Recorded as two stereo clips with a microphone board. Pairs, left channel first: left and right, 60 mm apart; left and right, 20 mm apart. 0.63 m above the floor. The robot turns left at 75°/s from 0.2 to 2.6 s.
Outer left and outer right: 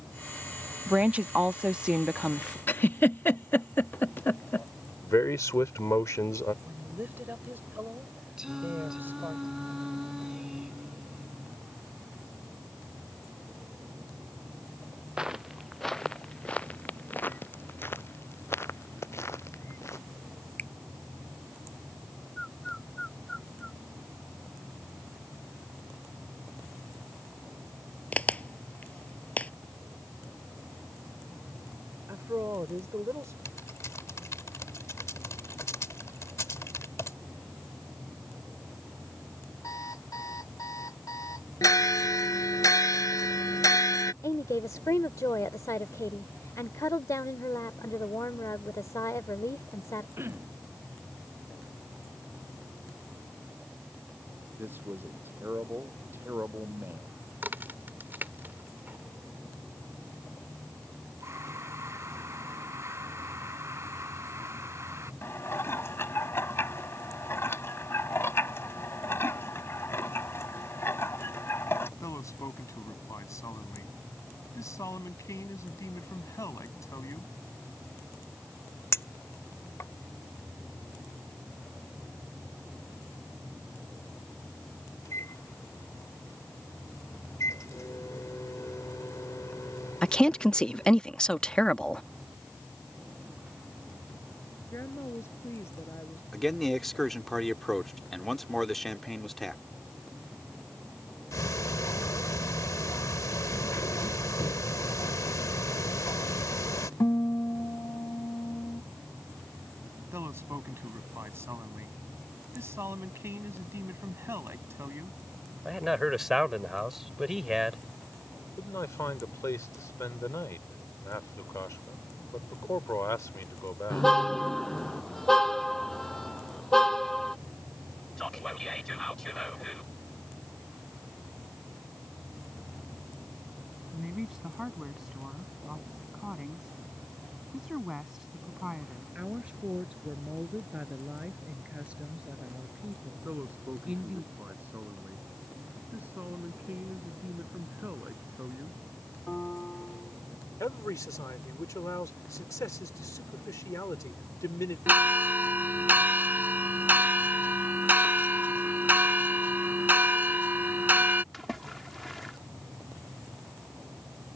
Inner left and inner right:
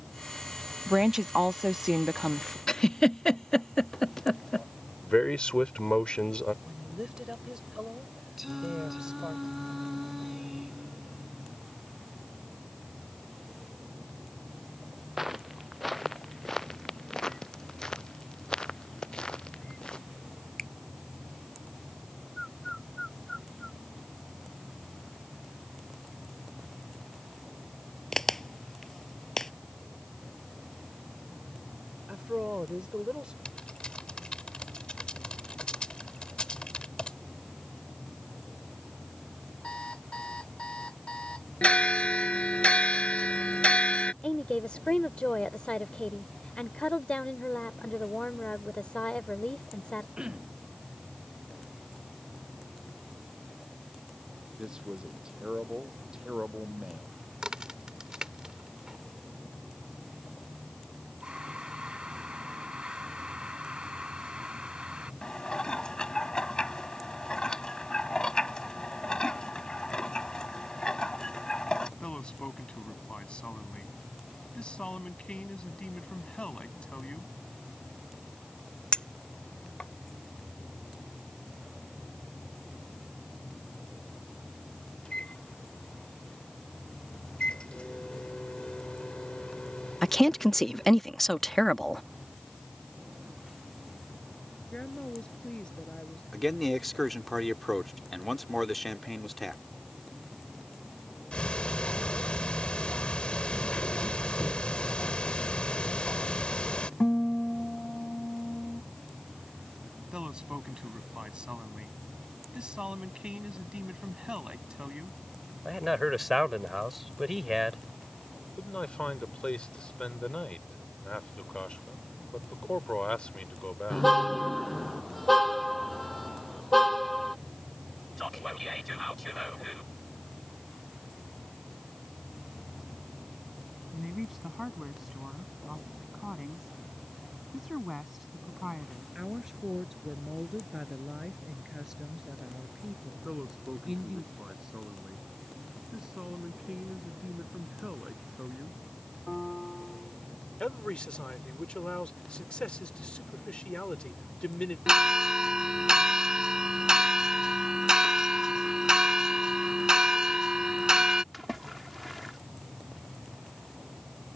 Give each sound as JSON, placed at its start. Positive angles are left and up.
{"t": 0.9, "sound": "a woman speaking", "side_deg": -20}
{"t": 2.7, "sound": "a giggle", "side_deg": 35}
{"t": 5.0, "sound": "a man speaking", "side_deg": 60}
{"t": 6.6, "sound": "a woman speaking", "side_deg": -35}
{"t": 8.4, "sound": "singing", "side_deg": -10}
{"t": 15.2, "sound": "footsteps", "side_deg": -15}
{"t": 20.6, "sound": "a finger snap", "side_deg": 25}
{"t": 22.4, "sound": "a bird", "side_deg": 10}
{"t": 28.1, "sound": "a crack", "side_deg": 25}
{"t": 32.1, "sound": "a woman speaking", "side_deg": -55}
{"t": 33.5, "sound": "typing on a keyboard", "side_deg": 55}
{"t": 39.6, "sound": "an alarm clock", "side_deg": 65}
{"t": 41.6, "sound": "a bell", "side_deg": 75}
{"t": 44.2, "sound": "a woman speaking", "side_deg": 70}
{"t": 50.2, "sound": "throat clearing", "side_deg": -45}
{"t": 54.6, "sound": "a man speaking", "side_deg": -40}
{"t": 57.3, "sound": "a crack", "side_deg": -35}
{"t": 61.2, "sound": "breathing", "side_deg": -50}
{"t": 65.2, "sound": "dishes clattering", "side_deg": 45}
{"t": 72.0, "sound": "a man speaking", "side_deg": 60}
{"t": 78.9, "sound": "a clink", "side_deg": 55}
{"t": 85.0, "sound": "a microwave", "side_deg": 65}
{"t": 90.0, "sound": "a woman speaking", "side_deg": 15}
{"t": 94.7, "sound": "a woman speaking", "side_deg": 50}
{"t": 96.3, "sound": "a man speaking", "side_deg": 5}
{"t": 101.3, "sound": "ticking", "side_deg": 70}
{"t": 107.0, "sound": "a guitar", "side_deg": 55}
{"t": 110.1, "sound": "a man speaking", "side_deg": -45}
{"t": 115.7, "sound": "a man speaking", "side_deg": -5}
{"t": 118.6, "sound": "a man speaking", "side_deg": 60}
{"t": 123.9, "sound": "a car horn", "side_deg": 5}
{"t": 128.2, "sound": "whispering", "side_deg": 10}
{"t": 133.9, "sound": "a woman speaking", "side_deg": -10}
{"t": 139.2, "sound": "a woman speaking", "side_deg": -20}
{"t": 143.2, "sound": "a man speaking", "side_deg": -35}
{"t": 149.3, "sound": "a piano", "side_deg": 25}
{"t": 150.6, "sound": "a man speaking", "side_deg": 65}
{"t": 154.9, "sound": "a bell", "side_deg": -35}
{"t": 161.3, "sound": "a splash", "side_deg": 0}